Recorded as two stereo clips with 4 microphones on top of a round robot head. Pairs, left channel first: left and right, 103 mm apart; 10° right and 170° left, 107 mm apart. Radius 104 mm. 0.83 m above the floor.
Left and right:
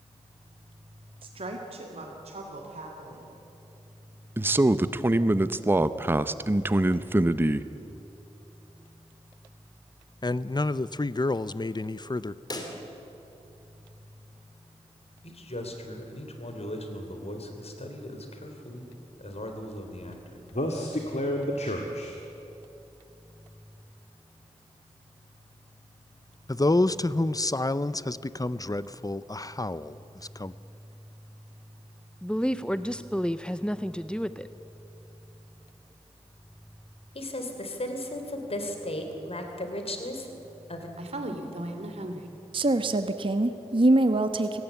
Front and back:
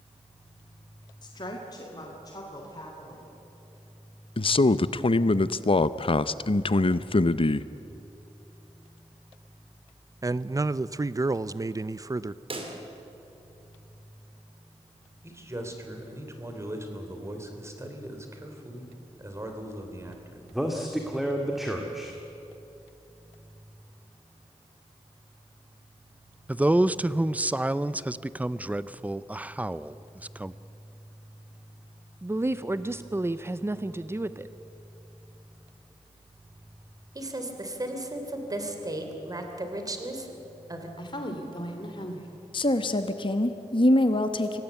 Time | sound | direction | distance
1.2 | a woman speaking | 60° right | 1.7 m
4.4 | a man speaking | 25° right | 0.7 m
10.2 | a man speaking | 120° left | 0.5 m
12.5 | a pop | 140° left | 3 m
15.2 | a man speaking | 105° left | 3.5 m
20.5 | a man speaking | 85° left | 1.9 m
26.5 | a man speaking | 105° left | 0.6 m
32.2 | a woman speaking | 155° left | 0.7 m
37.1 | a woman speaking | 115° left | 3 m
41.0 | a woman speaking | 60° right | 2.5 m
42.5 | a woman speaking | 50° right | 1.0 m